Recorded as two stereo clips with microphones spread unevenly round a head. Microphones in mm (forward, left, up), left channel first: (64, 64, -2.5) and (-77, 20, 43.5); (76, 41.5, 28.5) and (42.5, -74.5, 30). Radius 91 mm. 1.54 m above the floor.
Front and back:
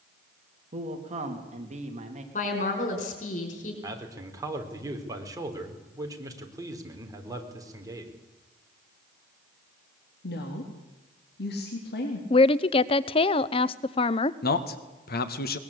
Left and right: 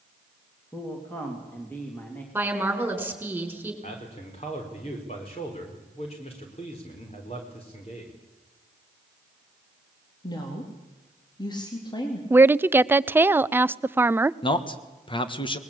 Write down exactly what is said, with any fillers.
who will come and be my mate. By a marvel of speed, he Atherton collared the youth by the shoulder, which Mister Pleesman had left disengaged. No, you see plainly. Where did you get that tail? Asked the farmer. Not. Perhaps we shall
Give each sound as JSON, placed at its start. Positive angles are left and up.
{"t": 0.7, "sound": "a man speaking", "azimuth_deg": 155, "distance_m": 3.0}
{"t": 2.3, "sound": "a woman speaking", "azimuth_deg": -30, "distance_m": 5.5}
{"t": 3.8, "sound": "a man speaking", "azimuth_deg": 130, "distance_m": 4.0}
{"t": 10.2, "sound": "a woman speaking", "azimuth_deg": 20, "distance_m": 3.0}
{"t": 12.3, "sound": "a woman speaking", "azimuth_deg": -35, "distance_m": 0.7}
{"t": 14.4, "sound": "a man speaking", "azimuth_deg": 25, "distance_m": 2.0}